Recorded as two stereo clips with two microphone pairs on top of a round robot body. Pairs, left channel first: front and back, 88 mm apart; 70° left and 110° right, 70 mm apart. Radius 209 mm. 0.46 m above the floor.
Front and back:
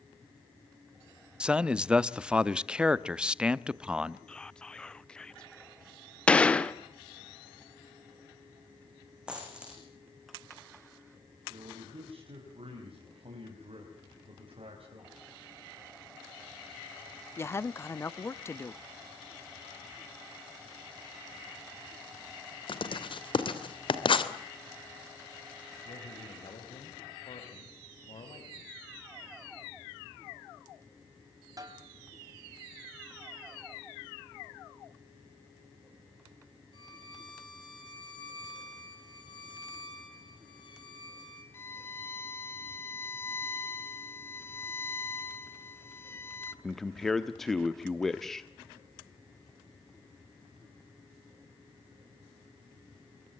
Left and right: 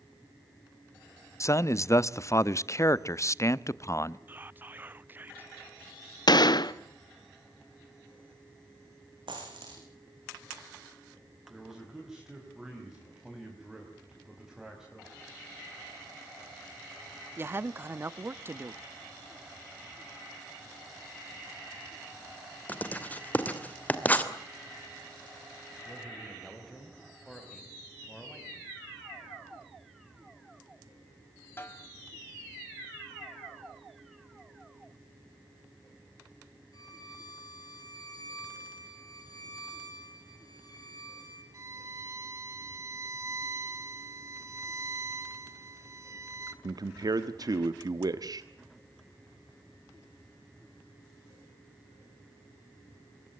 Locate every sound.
1.4 s a man speaking: 95° left, 1.0 m
4.3 s whispering: 50° right, 0.9 m
6.3 s a gunshot: 75° left, 1.3 m
9.3 s a dropped coin: 100° right, 7 m
11.5 s a man speaking: 165° left, 4.5 m
17.4 s a man speaking: 45° right, 1.0 m
22.7 s writing: 10° left, 3 m
25.9 s a man speaking: 15° right, 3.5 m
31.6 s a snare drum: 130° left, 3 m
36.7 s a violin: 35° left, 6 m
41.5 s a violin: 55° right, 1.7 m
46.6 s a man speaking: 80° right, 1.4 m